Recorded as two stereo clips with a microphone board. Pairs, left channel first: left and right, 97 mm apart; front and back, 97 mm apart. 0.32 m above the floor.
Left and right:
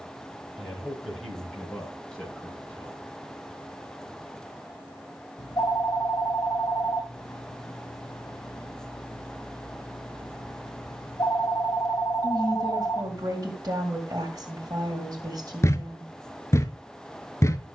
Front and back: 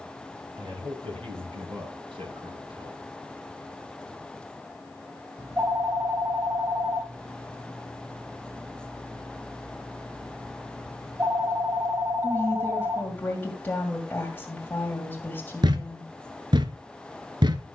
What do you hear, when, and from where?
0.6 s a man speaking: 175° right, 4.5 m; by 3.0 s 165° left, 4.5 m
5.4 s a phone ringing: 125° left, 1.5 m
12.2 s a woman speaking: 65° right, 2 m
15.6 s a thud: 145° left, 0.6 m